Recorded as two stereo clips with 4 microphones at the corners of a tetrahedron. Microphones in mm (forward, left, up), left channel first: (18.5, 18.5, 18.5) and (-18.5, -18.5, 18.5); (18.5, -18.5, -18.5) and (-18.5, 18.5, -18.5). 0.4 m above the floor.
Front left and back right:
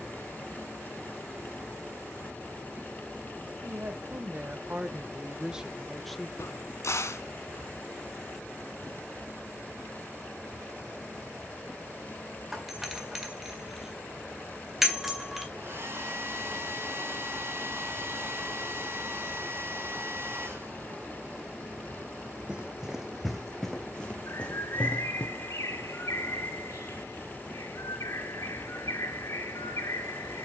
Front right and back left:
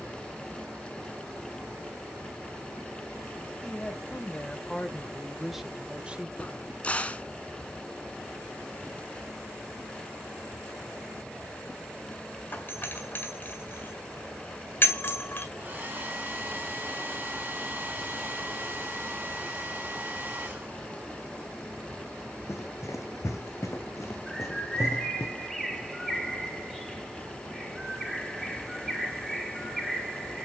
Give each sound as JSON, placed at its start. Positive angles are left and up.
{"t": 3.6, "sound": "a woman speaking", "azimuth_deg": -100, "distance_m": 1.4}
{"t": 6.4, "sound": "a crack", "azimuth_deg": 20, "distance_m": 1.0}
{"t": 12.5, "sound": "a doorbell", "azimuth_deg": -50, "distance_m": 1.9}
{"t": 15.6, "sound": "a hair dryer", "azimuth_deg": -170, "distance_m": 3.5}
{"t": 22.5, "sound": "running footsteps", "azimuth_deg": -65, "distance_m": 1.5}
{"t": 24.3, "sound": "a bird", "azimuth_deg": 45, "distance_m": 4.5}